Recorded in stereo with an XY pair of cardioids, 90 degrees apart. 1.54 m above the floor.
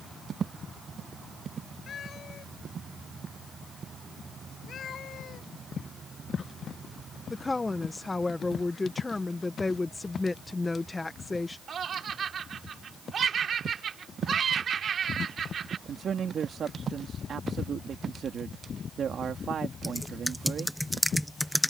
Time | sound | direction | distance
1.9 | a cat meowing | 55° left | ?
7.3 | a woman speaking | 25° left | ?
11.7 | laughter | 55° right | ?
15.9 | a man speaking | 60° right | ?
19.8 | typing on a keyboard | 5° left | ?